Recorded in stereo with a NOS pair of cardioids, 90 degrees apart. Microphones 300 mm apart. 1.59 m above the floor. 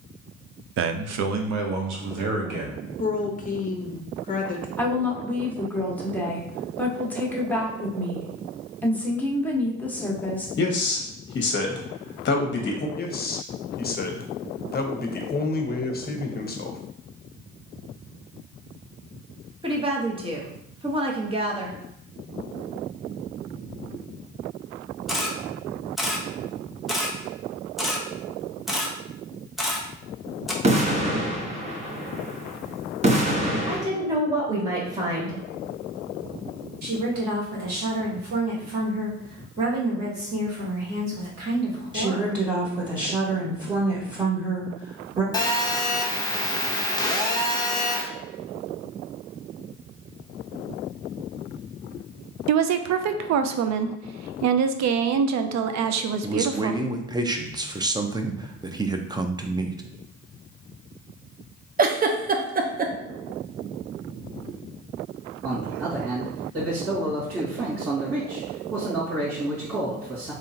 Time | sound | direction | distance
0.8 | a man speaking | 45° right | 0.5 m
3.0 | a woman speaking | 25° left | 0.9 m
4.8 | a woman speaking | 5° left | 1.2 m
10.6 | a man speaking | 40° left | 1.0 m
13.0 | a man speaking | 30° left | 0.9 m
19.6 | a woman speaking | 20° right | 1.1 m
25.1 | a camera shutter | straight ahead | 0.9 m
30.6 | an explosion | 25° right | 1.2 m
33.7 | a woman speaking | 25° right | 1.7 m
36.8 | a woman speaking | 65° right | 2.0 m
41.9 | a woman speaking | 15° right | 1.6 m
45.3 | a phone buzzing | 10° left | 0.9 m
52.5 | a woman speaking | 65° right | 0.5 m
56.2 | a man speaking | 15° right | 0.6 m
61.8 | a giggle | 30° right | 0.7 m
65.4 | a man speaking | 50° right | 1.7 m